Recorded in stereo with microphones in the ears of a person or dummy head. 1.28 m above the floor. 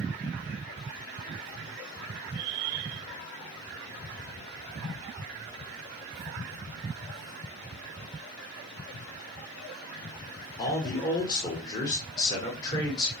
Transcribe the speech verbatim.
All the old soldiers set up trades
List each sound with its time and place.
10.6 s a man speaking: 20° left (ahead or behind), 0.7 m